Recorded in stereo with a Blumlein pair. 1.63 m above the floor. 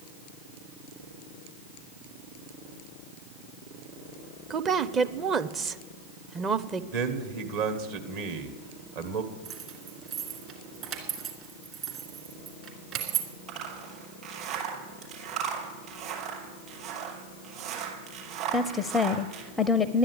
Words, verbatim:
Go back at once. And off they... Then he glanced at me and looked... That's to say, I don't admit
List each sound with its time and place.
4.5 s a woman speaking: 20° right, 0.7 m
6.9 s a man speaking: 45° right, 1.7 m
9.4 s keys jangling: 35° right, 2.5 m
13.5 s a zipper: 35° right, 3.5 m
18.5 s a woman speaking: 10° left, 0.5 m